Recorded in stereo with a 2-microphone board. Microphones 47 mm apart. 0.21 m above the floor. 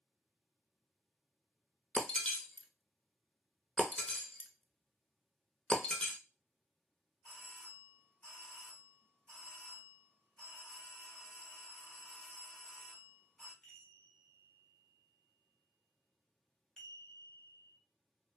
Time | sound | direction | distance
1.9 | breaking glass | 25° left (ahead or behind) | 0.5 m
7.2 | a doorbell | 20° left (ahead or behind) | 1.9 m
13.6 | a chime | 20° left (ahead or behind) | 0.7 m